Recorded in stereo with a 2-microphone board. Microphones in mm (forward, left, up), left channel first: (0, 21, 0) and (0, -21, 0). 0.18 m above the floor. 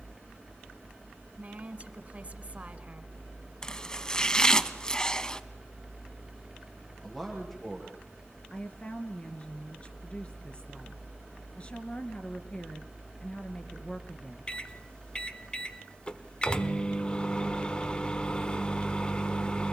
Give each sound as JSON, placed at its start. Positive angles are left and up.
{"t": 1.4, "sound": "a woman speaking", "side_deg": -35, "distance_m": 1.9}
{"t": 3.6, "sound": "chopping", "side_deg": 20, "distance_m": 0.9}
{"t": 7.0, "sound": "a man speaking", "side_deg": 10, "distance_m": 7.5}
{"t": 8.5, "sound": "a woman speaking", "side_deg": 30, "distance_m": 2.0}
{"t": 14.5, "sound": "a microwave", "side_deg": 25, "distance_m": 1.0}